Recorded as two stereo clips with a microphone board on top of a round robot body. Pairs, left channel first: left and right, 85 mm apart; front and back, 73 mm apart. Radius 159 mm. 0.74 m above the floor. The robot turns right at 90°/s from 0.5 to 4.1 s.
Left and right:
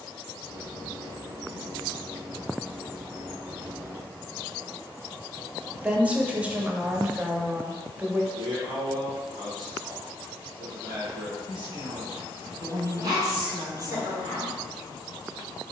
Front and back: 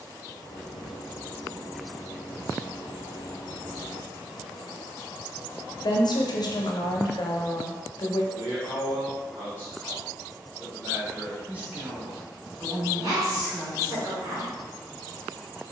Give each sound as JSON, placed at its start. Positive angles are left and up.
{"t": 5.8, "sound": "a woman speaking", "azimuth_deg": -15, "distance_m": 0.7}
{"t": 8.3, "sound": "a man speaking", "azimuth_deg": -115, "distance_m": 1.6}
{"t": 11.5, "sound": "a woman speaking", "azimuth_deg": -115, "distance_m": 2.0}
{"t": 13.0, "sound": "a woman speaking", "azimuth_deg": -135, "distance_m": 1.9}